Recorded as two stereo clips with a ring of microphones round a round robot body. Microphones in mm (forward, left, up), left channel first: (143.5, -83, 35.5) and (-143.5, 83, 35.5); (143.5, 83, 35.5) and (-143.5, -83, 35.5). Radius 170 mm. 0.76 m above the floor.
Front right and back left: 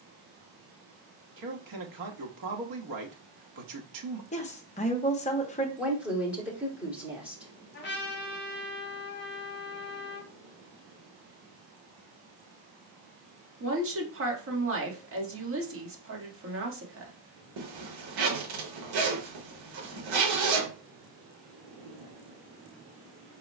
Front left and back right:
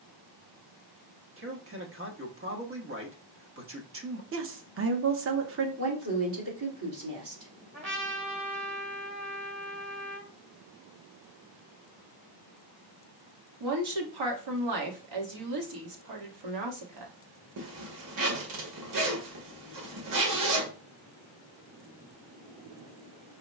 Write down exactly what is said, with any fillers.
Carol Kennicott, you're probably right, but you're too much. Yes, I will sell it for... One flew into the cuckoo's nest. One should part from life as Ulysses parted from Nausicaa.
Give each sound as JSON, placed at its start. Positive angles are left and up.
{"t": 1.4, "sound": "a man speaking", "azimuth_deg": 160, "distance_m": 1.2}
{"t": 4.3, "sound": "a woman speaking", "azimuth_deg": -100, "distance_m": 0.9}
{"t": 5.8, "sound": "a woman speaking", "azimuth_deg": -125, "distance_m": 2.5}
{"t": 7.7, "sound": "a trumpet", "azimuth_deg": -90, "distance_m": 1.8}
{"t": 13.6, "sound": "a woman speaking", "azimuth_deg": -160, "distance_m": 1.6}
{"t": 17.6, "sound": "a zipper", "azimuth_deg": 175, "distance_m": 1.5}